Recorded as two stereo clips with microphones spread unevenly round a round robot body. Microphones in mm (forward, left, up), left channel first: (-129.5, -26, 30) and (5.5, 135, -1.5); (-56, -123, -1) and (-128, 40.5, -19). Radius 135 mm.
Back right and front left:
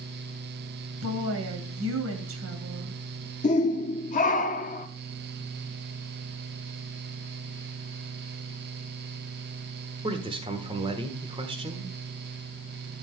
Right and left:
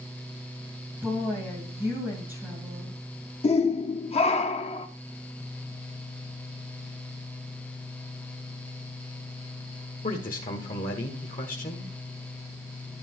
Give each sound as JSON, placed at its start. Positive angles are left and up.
{"t": 1.0, "sound": "a woman speaking", "azimuth_deg": 30, "distance_m": 2.5}
{"t": 3.4, "sound": "a shout", "azimuth_deg": -95, "distance_m": 0.7}
{"t": 10.0, "sound": "a man speaking", "azimuth_deg": -10, "distance_m": 1.5}